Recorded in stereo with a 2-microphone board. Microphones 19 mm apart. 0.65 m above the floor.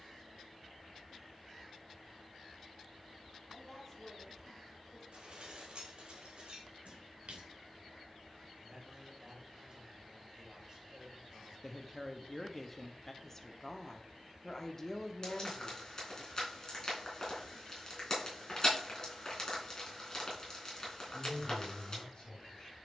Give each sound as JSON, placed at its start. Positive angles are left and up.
{"t": 3.5, "sound": "a woman speaking", "side_deg": 15, "distance_m": 4.5}
{"t": 5.1, "sound": "dishes clattering", "side_deg": -50, "distance_m": 2.0}
{"t": 6.8, "sound": "a splash", "side_deg": -85, "distance_m": 1.7}
{"t": 8.6, "sound": "a man speaking", "side_deg": -40, "distance_m": 2.5}
{"t": 11.6, "sound": "a man speaking", "side_deg": 15, "distance_m": 0.8}
{"t": 13.2, "sound": "a woman speaking", "side_deg": 20, "distance_m": 1.0}
{"t": 15.2, "sound": "frying", "side_deg": 30, "distance_m": 3.0}
{"t": 21.1, "sound": "a man speaking", "side_deg": 45, "distance_m": 4.5}